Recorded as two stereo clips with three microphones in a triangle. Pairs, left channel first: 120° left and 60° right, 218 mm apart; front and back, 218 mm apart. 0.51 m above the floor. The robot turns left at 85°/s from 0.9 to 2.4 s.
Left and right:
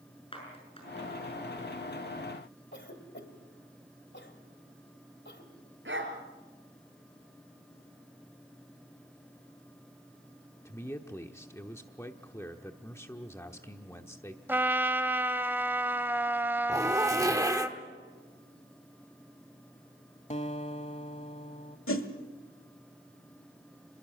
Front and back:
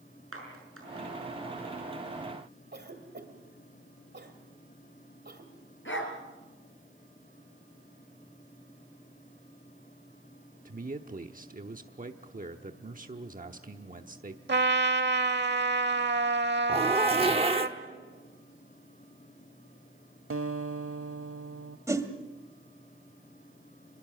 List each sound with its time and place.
0.3 s a clap: 175° right, 6.5 m; by 1.1 s 170° left, 6.5 m
2.7 s a cough: 145° left, 2 m
5.8 s a dog barking: 30° right, 3 m
10.7 s a man speaking: 170° right, 1.0 m
14.5 s a trumpet: 140° right, 0.9 m
16.7 s a zipper: 125° right, 1.0 m
20.3 s a guitar: 175° left, 0.7 m
21.9 s a whoosh: 105° left, 1.3 m